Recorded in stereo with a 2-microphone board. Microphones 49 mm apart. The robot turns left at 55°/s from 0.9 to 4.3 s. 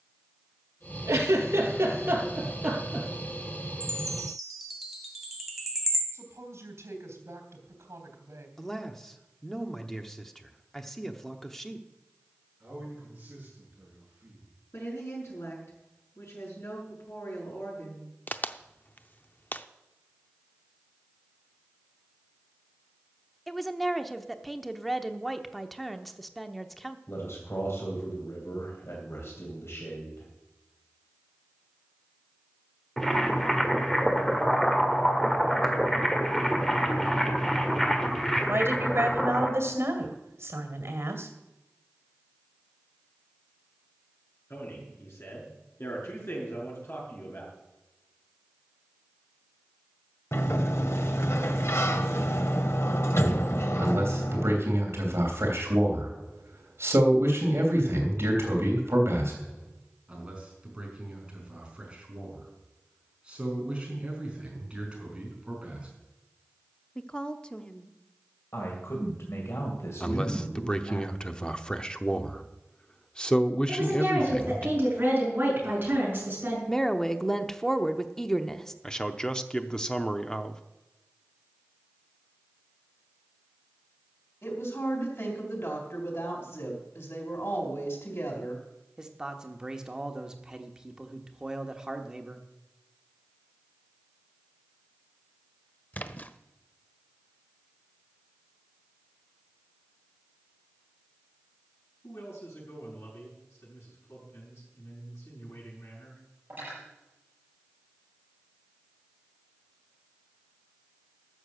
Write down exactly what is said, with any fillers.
Alas, no, my dear sister. I see a flock of sheep. It was a narrative that painted red and white by turns the Spaniards' countenance. Let us cross over the river and rest in the shade. Why didn't you grab him out of the snow? Simon asked. Tony, he said, there are two things I want to talk to you about. Thus breaking out of a fresh war. So wishing everything, dear Toby, for Bassett. Unless the breaking out of a fresh war. So wishing everything, dear Toby, for Bassett. We called to him. I couldn't make out this. Unless the breaking out of a fresh war. So wishing everything. It was a narrative that painted red and white by turns the Spaniards. Merriwig leant forward with eagerness. I shall just give the summary of. It was hard to think of the doctor without Zip, as they were always together. His thoughts embraced all those petty people who toiled at hard labor. Who else is a-goin', lovey? Said Missus Clubkins in an insinuating manner.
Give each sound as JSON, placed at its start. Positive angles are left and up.
{"t": 1.1, "sound": "a giggle", "side_deg": -80, "distance_m": 2.5}
{"t": 3.8, "sound": "a chime", "side_deg": 25, "distance_m": 2.5}
{"t": 6.1, "sound": "a woman speaking", "side_deg": -75, "distance_m": 3.5}
{"t": 8.6, "sound": "a man speaking", "side_deg": 10, "distance_m": 1.0}
{"t": 12.6, "sound": "a man speaking", "side_deg": -40, "distance_m": 8.0}
{"t": 14.7, "sound": "a woman speaking", "side_deg": 70, "distance_m": 5.5}
{"t": 18.3, "sound": "a crack", "side_deg": 40, "distance_m": 0.6}
{"t": 23.5, "sound": "a woman speaking", "side_deg": 5, "distance_m": 0.8}
{"t": 27.1, "sound": "a man speaking", "side_deg": 65, "distance_m": 3.0}
{"t": 33.0, "sound": "boiling", "side_deg": 10, "distance_m": 1.7}
{"t": 38.5, "sound": "a woman speaking", "side_deg": -60, "distance_m": 2.0}
{"t": 44.5, "sound": "a man speaking", "side_deg": 55, "distance_m": 6.0}
{"t": 50.3, "sound": "a sliding door", "side_deg": 65, "distance_m": 1.0}
{"t": 53.8, "sound": "a man speaking", "side_deg": -65, "distance_m": 3.0}
{"t": 60.1, "sound": "a man speaking", "side_deg": -20, "distance_m": 4.5}
{"t": 67.0, "sound": "a woman speaking", "side_deg": 20, "distance_m": 0.7}
{"t": 68.5, "sound": "a man speaking", "side_deg": 65, "distance_m": 2.0}
{"t": 70.0, "sound": "a man speaking", "side_deg": 20, "distance_m": 0.8}
{"t": 73.7, "sound": "a woman speaking", "side_deg": -45, "distance_m": 7.0}
{"t": 76.7, "sound": "a woman speaking", "side_deg": 10, "distance_m": 0.8}
{"t": 78.8, "sound": "a man speaking", "side_deg": 15, "distance_m": 0.7}
{"t": 84.4, "sound": "a woman speaking", "side_deg": 65, "distance_m": 3.5}
{"t": 89.0, "sound": "a man speaking", "side_deg": -15, "distance_m": 1.2}
{"t": 95.9, "sound": "a splash", "side_deg": 35, "distance_m": 0.6}
{"t": 102.0, "sound": "a man speaking", "side_deg": 70, "distance_m": 5.5}
{"t": 106.5, "sound": "cutlery clinking", "side_deg": -40, "distance_m": 8.5}